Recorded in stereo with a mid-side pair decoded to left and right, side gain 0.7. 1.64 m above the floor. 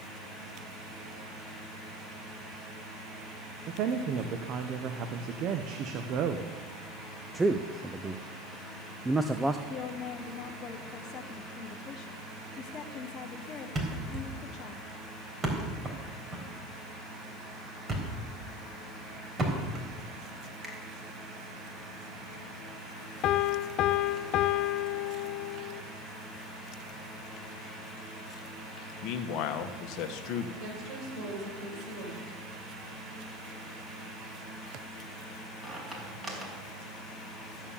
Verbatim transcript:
If anything of the kind ever happens again, she shall go. True, said the Duke. You must have lost... The old man did not wait for a second invitation. He stepped inside the carriage and moved the child. Meanwhile, Princess Struve...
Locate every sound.
3.7 s a woman speaking: 50° right, 1.0 m
7.3 s a man speaking: 10° right, 0.7 m
9.7 s a woman speaking: 45° left, 1.1 m
13.8 s a thud: 30° right, 3.5 m
20.6 s a finger snap: 10° right, 3.5 m
23.2 s a piano: 55° left, 0.6 m
29.0 s a man speaking: 60° left, 1.4 m
30.6 s a woman speaking: 65° right, 5.5 m
35.6 s a squeak: 25° right, 4.5 m